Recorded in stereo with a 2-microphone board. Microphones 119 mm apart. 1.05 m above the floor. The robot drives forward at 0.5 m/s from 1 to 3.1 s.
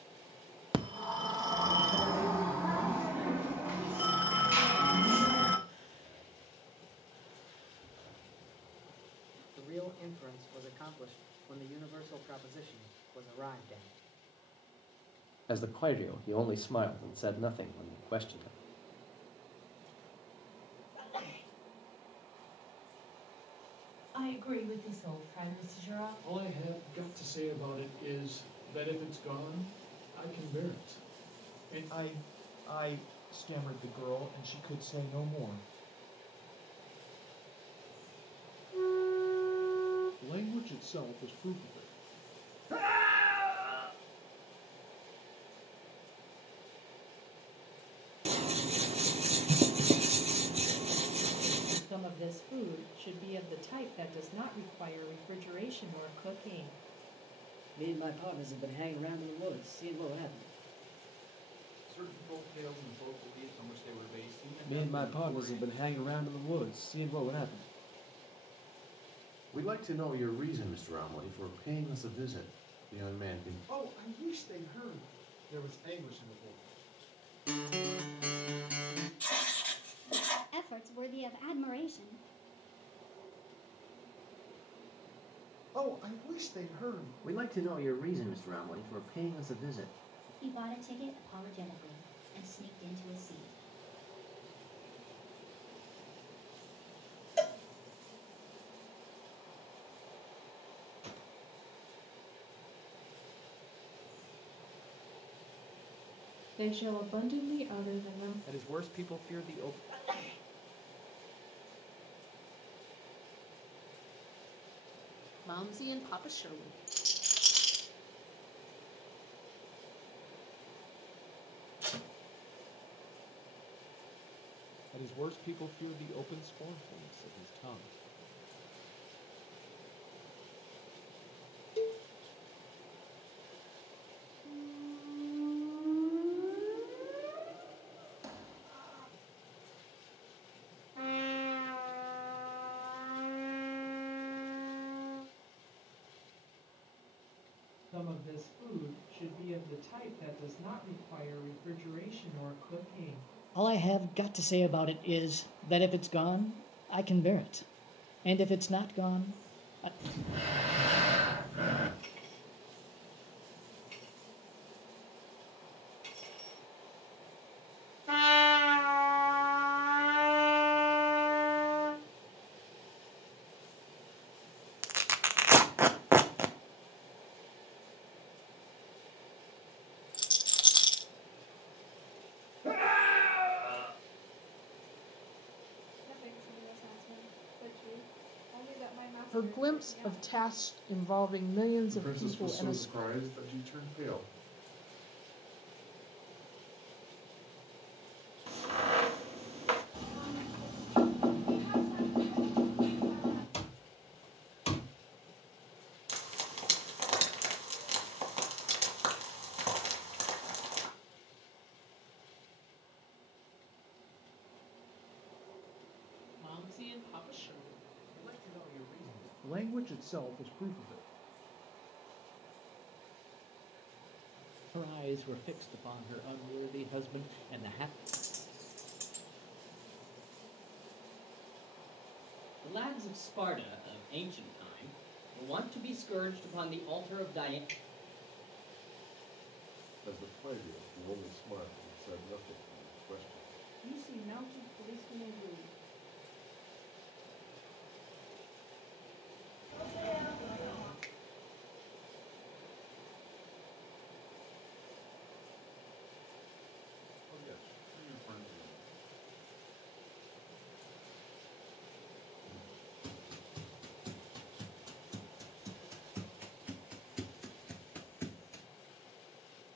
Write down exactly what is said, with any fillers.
The real inference was accomplished when the universal proposition was arrived at. As the Quadrio, he only smiled and said nothing when they questioned him. I agree with this whole time, Mister Gerard. All I have got to say about it is that if it's gone, I can bear it. And I, I, stammered the girl, and she could say no more. Language itself is proof of it. Some of this food should be of the type that does not require refrigeration or cooking. Me and my partners have been hanging around in the woods, seeing what would happen. Certain folk tales and folk beliefs on which they were based. Me and my partners have been hanging around in the woods, seeing what would happen. We'd like to know your reason, Mister Romilly, for paying us a visit. The young man can... Oh, I wish they'd heard. There was anguish in the voice. Efforts worthy of admiration. Oh, I wish they'd heard. We'd like to know your reason, Mister Romilly, for paying us a visit. He bought a ticket apologetically and sneaked into a seat. They shall abundantly utter the number. At his worst, people feared the open. Momsy and Papa Sherwood. At his worst, people feared the open scornfulness of his tongue. Some of this food should be of the type that does not require refrigeration or cooking. All I have got to say about it is that if it's gone, I can bear it. And if it's not gone, I... Nothing, Senora Sanson, said she. Only that my master... Her glimpse of tasks involving millions of people... The princess was so surprised that she turned pale. Momsy and Papa Sherwood. We'd like to know your reason. Language itself is proof of it. Her eyes were fixed upon her unworthy husband, and the hap... The lads of Sparta of ancient time were wont to be scourged upon the altar of Diana. As the Quadrio, he only smiled and said nothing when they questioned him. You see mounted policemen en route. Oh yes, bring your friends along.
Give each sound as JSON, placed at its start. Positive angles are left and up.
{"t": 0.7, "sound": "a phone ringing", "side_deg": -45, "distance_m": 0.6}
{"t": 5.7, "sound": "whispering", "side_deg": -80, "distance_m": 3.0}
{"t": 9.6, "sound": "a man speaking", "side_deg": -10, "distance_m": 1.9}
{"t": 15.5, "sound": "a man speaking", "side_deg": 45, "distance_m": 0.9}
{"t": 20.9, "sound": "a sneeze", "side_deg": 60, "distance_m": 1.1}
{"t": 24.1, "sound": "a woman speaking", "side_deg": -60, "distance_m": 4.5}
{"t": 26.2, "sound": "a man speaking", "side_deg": -50, "distance_m": 3.5}
{"t": 31.9, "sound": "a man speaking", "side_deg": 40, "distance_m": 1.3}
{"t": 38.7, "sound": "a flute", "side_deg": 25, "distance_m": 0.6}
{"t": 40.2, "sound": "a man speaking", "side_deg": 60, "distance_m": 0.9}
{"t": 42.7, "sound": "a scream", "side_deg": -30, "distance_m": 3.0}
{"t": 48.2, "sound": "scissors", "side_deg": -60, "distance_m": 0.6}
{"t": 51.9, "sound": "a woman speaking", "side_deg": -70, "distance_m": 1.5}
{"t": 57.8, "sound": "a man speaking", "side_deg": -80, "distance_m": 1.3}
{"t": 61.9, "sound": "a man speaking", "side_deg": -75, "distance_m": 2.5}
{"t": 64.7, "sound": "a man speaking", "side_deg": 45, "distance_m": 0.9}
{"t": 69.5, "sound": "a man speaking", "side_deg": -40, "distance_m": 1.7}
{"t": 73.7, "sound": "a man speaking", "side_deg": -65, "distance_m": 3.5}
{"t": 77.5, "sound": "a guitar", "side_deg": -10, "distance_m": 0.7}
{"t": 79.2, "sound": "writing", "side_deg": 15, "distance_m": 1.5}
{"t": 80.5, "sound": "a woman speaking", "side_deg": 60, "distance_m": 1.0}
{"t": 85.7, "sound": "a man speaking", "side_deg": -30, "distance_m": 1.9}
{"t": 87.2, "sound": "a man speaking", "side_deg": -10, "distance_m": 1.4}
{"t": 90.4, "sound": "a woman speaking", "side_deg": -75, "distance_m": 3.0}
{"t": 97.4, "sound": "a cowbell", "side_deg": 5, "distance_m": 1.1}
{"t": 101.0, "sound": "a gunshot", "side_deg": -65, "distance_m": 2.5}
{"t": 106.6, "sound": "a woman speaking", "side_deg": -55, "distance_m": 1.7}
{"t": 108.5, "sound": "a man speaking", "side_deg": 0, "distance_m": 0.9}
{"t": 109.9, "sound": "a sneeze", "side_deg": -60, "distance_m": 1.5}
{"t": 115.5, "sound": "a woman speaking", "side_deg": 30, "distance_m": 0.9}
{"t": 116.9, "sound": "a rattle", "side_deg": -5, "distance_m": 1.9}
{"t": 121.8, "sound": "tape being pulled", "side_deg": -20, "distance_m": 1.3}
{"t": 124.9, "sound": "a man speaking", "side_deg": 60, "distance_m": 0.7}
{"t": 131.8, "sound": "a cowbell", "side_deg": 55, "distance_m": 0.6}
{"t": 134.4, "sound": "a squeak", "side_deg": -25, "distance_m": 0.6}
{"t": 140.9, "sound": "a trumpet", "side_deg": -50, "distance_m": 3.5}
{"t": 147.9, "sound": "a woman speaking", "side_deg": -90, "distance_m": 3.5}
{"t": 153.6, "sound": "a man speaking", "side_deg": 70, "distance_m": 0.6}
{"t": 160.0, "sound": "breathing", "side_deg": -60, "distance_m": 3.5}
{"t": 162.0, "sound": "cutlery clinking", "side_deg": -85, "distance_m": 2.5}
{"t": 168.1, "sound": "a trumpet", "side_deg": -45, "distance_m": 3.5}
{"t": 174.8, "sound": "tearing paper", "side_deg": -20, "distance_m": 0.6}
{"t": 180.1, "sound": "a rattle", "side_deg": 40, "distance_m": 0.5}
{"t": 182.6, "sound": "a scream", "side_deg": -80, "distance_m": 2.5}
{"t": 186.1, "sound": "a woman speaking", "side_deg": -55, "distance_m": 4.0}
{"t": 189.3, "sound": "a woman speaking", "side_deg": 35, "distance_m": 0.6}
{"t": 191.9, "sound": "a man speaking", "side_deg": -55, "distance_m": 2.5}
{"t": 198.5, "sound": "a crack", "side_deg": -60, "distance_m": 1.2}
{"t": 199.9, "sound": "knocking", "side_deg": -45, "distance_m": 4.0}
{"t": 203.5, "sound": "an alarm clock", "side_deg": 60, "distance_m": 1.2}
{"t": 206.1, "sound": "frying", "side_deg": -70, "distance_m": 1.9}
{"t": 216.4, "sound": "a woman speaking", "side_deg": -70, "distance_m": 2.5}
{"t": 218.1, "sound": "a man speaking", "side_deg": -45, "distance_m": 3.5}
{"t": 219.4, "sound": "a man speaking", "side_deg": -5, "distance_m": 0.7}
{"t": 224.7, "sound": "a man speaking", "side_deg": -70, "distance_m": 0.6}
{"t": 228.1, "sound": "a dropped coin", "side_deg": -20, "distance_m": 1.6}
{"t": 232.6, "sound": "a man speaking", "side_deg": -75, "distance_m": 2.5}
{"t": 237.7, "sound": "dripping", "side_deg": -70, "distance_m": 2.5}
{"t": 240.1, "sound": "a man speaking", "side_deg": -55, "distance_m": 1.6}
{"t": 243.8, "sound": "a woman speaking", "side_deg": -75, "distance_m": 1.6}
{"t": 249.7, "sound": "a sneeze", "side_deg": 75, "distance_m": 1.6}
{"t": 251.0, "sound": "a finger snap", "side_deg": 0, "distance_m": 1.0}
{"t": 257.3, "sound": "a man speaking", "side_deg": -70, "distance_m": 3.0}
{"t": 262.5, "sound": "footsteps", "side_deg": -45, "distance_m": 3.0}